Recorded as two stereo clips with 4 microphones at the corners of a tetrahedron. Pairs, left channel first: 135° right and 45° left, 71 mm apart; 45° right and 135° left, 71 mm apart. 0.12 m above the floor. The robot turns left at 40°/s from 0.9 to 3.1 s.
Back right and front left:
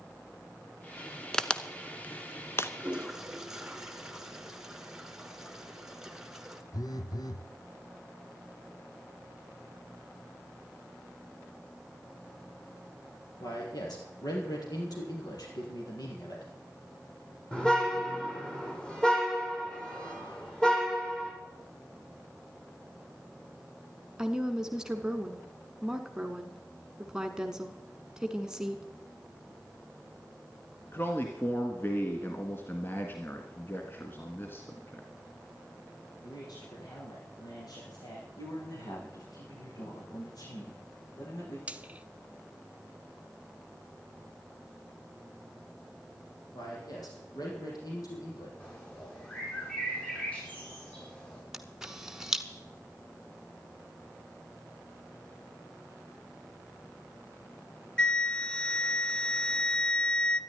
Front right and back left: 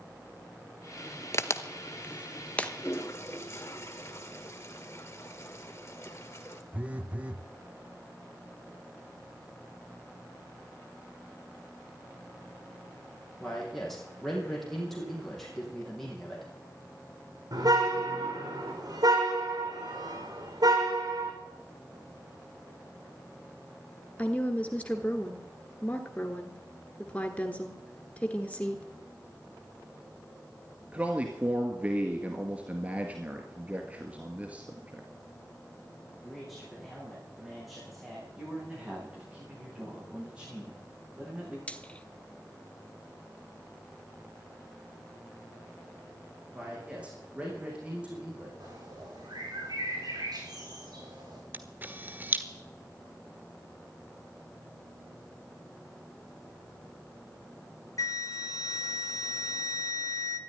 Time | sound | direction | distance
1.3 | a crack | 55° right | 0.8 m
2.8 | a toilet flushing | 20° right | 1.6 m
6.7 | a phone buzzing | 155° right | 0.9 m
13.4 | a man speaking | 130° right | 3.5 m
17.5 | a car horn | 150° left | 3.5 m
24.2 | a woman speaking | 15° right | 1.2 m
30.9 | a man speaking | 170° right | 1.6 m
36.2 | a man speaking | 135° right | 7 m
38.4 | a man speaking | 150° right | 9 m
41.7 | frying | 5° left | 0.8 m
46.5 | a man speaking | 155° right | 6.5 m
48.6 | a bird | 155° left | 10 m
51.5 | a camera shutter | 120° left | 1.3 m
58.0 | a flute | 60° right | 0.7 m